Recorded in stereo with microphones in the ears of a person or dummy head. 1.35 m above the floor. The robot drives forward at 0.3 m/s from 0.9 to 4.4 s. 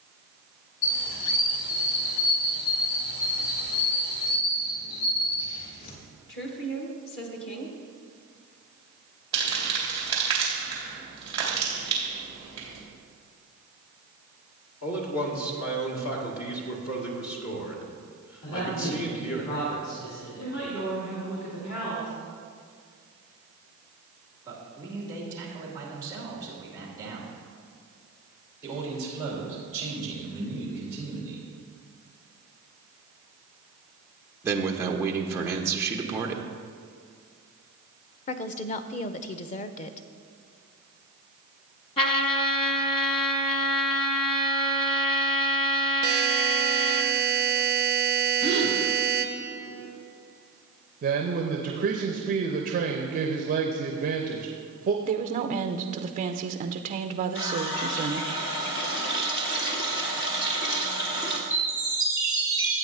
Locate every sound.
0.8 s a squeak: 35° left (ahead or behind), 3 m; by 5.9 s 50° left (ahead or behind), 2.5 m
6.3 s a woman speaking: 75° left (ahead or behind), 1.3 m
9.3 s crumpling: 25° right (ahead or behind), 2.5 m
14.8 s a man speaking: 70° left (ahead or behind), 2.0 m
18.4 s a man speaking: 65° left (ahead or behind), 4 m
20.4 s a woman speaking: 70° left (ahead or behind), 2.5 m
24.4 s a man speaking: 20° right (ahead or behind), 2.5 m
28.6 s a man speaking: 15° right (ahead or behind), 3.5 m
34.4 s a man speaking: 15° right (ahead or behind), 0.8 m
38.3 s a woman speaking: 45° left (ahead or behind), 0.5 m
42.0 s a trumpet: 30° left (ahead or behind), 0.8 m
46.0 s a buzzer: 50° right (ahead or behind), 0.6 m
48.4 s a gasp: 45° left (ahead or behind), 1.2 m
51.0 s a man speaking: 45° right (ahead or behind), 0.7 m
55.0 s a woman speaking: 40° right (ahead or behind), 0.5 m
57.4 s a running tap: 55° left (ahead or behind), 0.9 m
61.5 s a chime: 65° left (ahead or behind), 3 m